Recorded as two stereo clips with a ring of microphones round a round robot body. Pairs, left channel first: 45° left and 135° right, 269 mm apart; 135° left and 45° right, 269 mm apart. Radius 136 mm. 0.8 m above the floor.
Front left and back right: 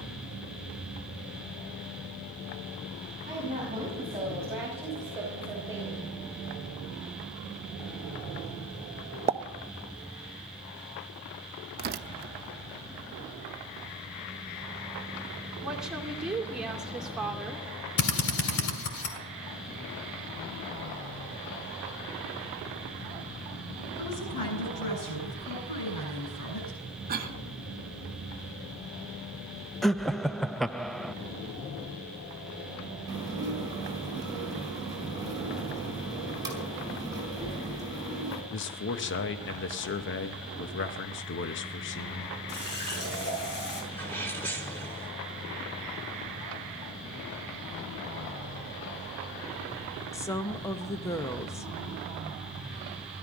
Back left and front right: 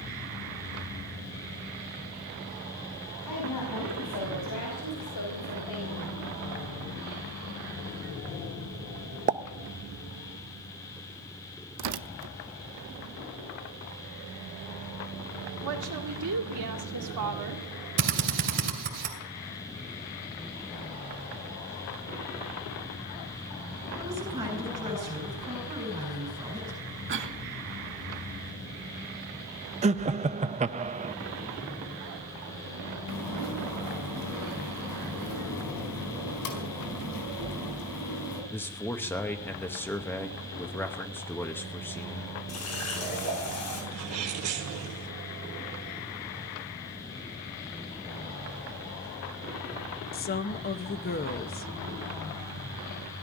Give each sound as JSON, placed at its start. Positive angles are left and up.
{"t": 3.3, "sound": "a woman speaking", "azimuth_deg": 150, "distance_m": 5.5}
{"t": 9.3, "sound": "a pop", "azimuth_deg": -85, "distance_m": 0.5}
{"t": 11.8, "sound": "tearing paper", "azimuth_deg": -80, "distance_m": 0.6}
{"t": 15.6, "sound": "a woman speaking", "azimuth_deg": -45, "distance_m": 2.5}
{"t": 18.0, "sound": "a drill", "azimuth_deg": 5, "distance_m": 2.5}
{"t": 24.0, "sound": "a woman speaking", "azimuth_deg": 35, "distance_m": 8.5}
{"t": 27.1, "sound": "a cough", "azimuth_deg": -85, "distance_m": 1.7}
{"t": 29.8, "sound": "laughter", "azimuth_deg": -45, "distance_m": 0.5}
{"t": 33.1, "sound": "dishes clattering", "azimuth_deg": 150, "distance_m": 4.0}
{"t": 38.5, "sound": "a man speaking", "azimuth_deg": 55, "distance_m": 0.8}
{"t": 42.5, "sound": "a running tap", "azimuth_deg": 100, "distance_m": 5.5}
{"t": 43.9, "sound": "a sneeze", "azimuth_deg": -40, "distance_m": 3.0}
{"t": 50.1, "sound": "a woman speaking", "azimuth_deg": 115, "distance_m": 0.7}